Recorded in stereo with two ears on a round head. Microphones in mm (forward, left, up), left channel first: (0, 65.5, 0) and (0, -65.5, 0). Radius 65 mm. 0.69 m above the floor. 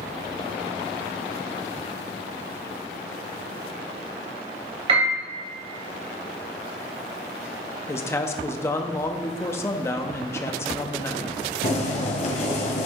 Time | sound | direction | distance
4.9 | a piano | 40° right (ahead or behind) | 2.5 m
7.9 | a man speaking | 15° left (ahead or behind) | 0.6 m
11.6 | boiling | 50° left (ahead or behind) | 2 m